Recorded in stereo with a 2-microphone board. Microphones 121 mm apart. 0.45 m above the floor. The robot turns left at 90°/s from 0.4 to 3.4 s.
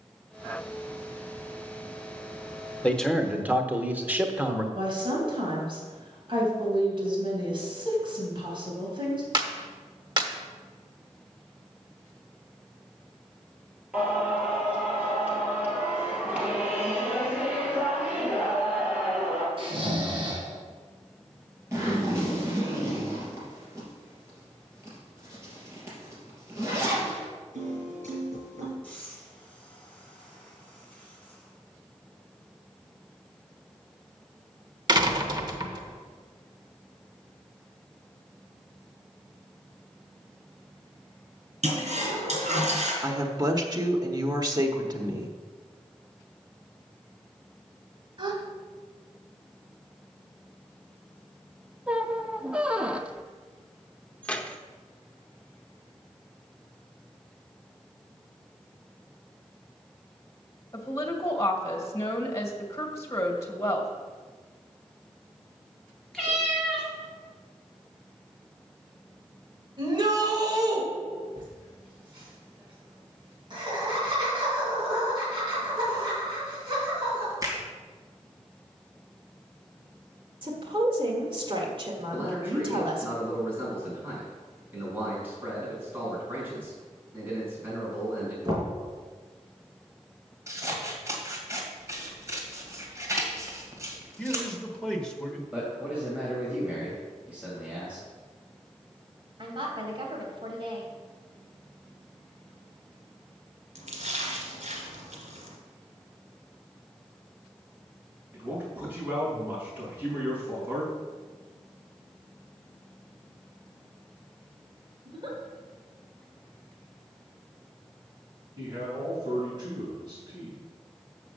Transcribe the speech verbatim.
They turned and talked to Leaf's shipcom. Why, sometimes I've believed as many as six impossible things. I have blessed you, and you are sacred to me. A political office known as the Crook's Road to Wealth. Supposing Striped Chipmunk learned to tell us. Not a little resembles in height, in the wide spread of its stalwart branches, and in its venerable and. Here is the place where. But what is the matter with you, Mary? He suddenly asked. I'm bought by the government for today. It won't put you out much to humor your father. He had all thirty-two of his teeth.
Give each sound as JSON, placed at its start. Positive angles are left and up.
{"t": 2.8, "sound": "a man speaking", "azimuth_deg": 25, "distance_m": 0.9}
{"t": 4.7, "sound": "a woman speaking", "side_deg": -45, "distance_m": 3.5}
{"t": 9.3, "sound": "a clap", "side_deg": -40, "distance_m": 1.0}
{"t": 13.9, "sound": "singing", "side_deg": -10, "distance_m": 3.0}
{"t": 19.6, "sound": "snoring", "side_deg": -50, "distance_m": 2.5}
{"t": 21.7, "sound": "a zipper", "side_deg": -25, "distance_m": 4.0}
{"t": 27.5, "sound": "a piano", "side_deg": -85, "distance_m": 4.0}
{"t": 28.8, "sound": "breathing", "side_deg": 10, "distance_m": 2.5}
{"t": 34.9, "sound": "a door slam", "side_deg": -35, "distance_m": 0.9}
{"t": 41.6, "sound": "a toilet flushing", "side_deg": -75, "distance_m": 3.0}
{"t": 43.0, "sound": "a woman speaking", "side_deg": -35, "distance_m": 1.1}
{"t": 48.2, "sound": "a gasp", "side_deg": -45, "distance_m": 1.3}
{"t": 51.9, "sound": "a squeak", "side_deg": -10, "distance_m": 0.5}
{"t": 54.2, "sound": "keys jangling", "side_deg": 10, "distance_m": 0.7}
{"t": 60.7, "sound": "a woman speaking", "side_deg": 30, "distance_m": 1.9}
{"t": 66.1, "sound": "a cat meowing", "side_deg": 5, "distance_m": 2.5}
{"t": 69.8, "sound": "a shout", "side_deg": -40, "distance_m": 1.9}
{"t": 71.4, "sound": "laughter", "side_deg": -40, "distance_m": 4.0}
{"t": 77.4, "sound": "a finger snap", "side_deg": -25, "distance_m": 2.5}
{"t": 80.4, "sound": "a woman speaking", "side_deg": -45, "distance_m": 1.7}
{"t": 82.1, "sound": "a man speaking", "side_deg": -15, "distance_m": 4.5}
{"t": 88.5, "sound": "knocking", "side_deg": -35, "distance_m": 3.5}
{"t": 90.5, "sound": "scissors", "side_deg": -25, "distance_m": 1.9}
{"t": 94.2, "sound": "a man speaking", "side_deg": 5, "distance_m": 1.4}
{"t": 95.5, "sound": "a man speaking", "side_deg": -10, "distance_m": 2.5}
{"t": 99.4, "sound": "a woman speaking", "side_deg": -45, "distance_m": 2.5}
{"t": 103.8, "sound": "a splash", "side_deg": -90, "distance_m": 2.0}
{"t": 108.3, "sound": "a man speaking", "side_deg": -15, "distance_m": 4.5}
{"t": 115.0, "sound": "a giggle", "side_deg": -40, "distance_m": 2.5}
{"t": 118.6, "sound": "a man speaking", "side_deg": -35, "distance_m": 3.5}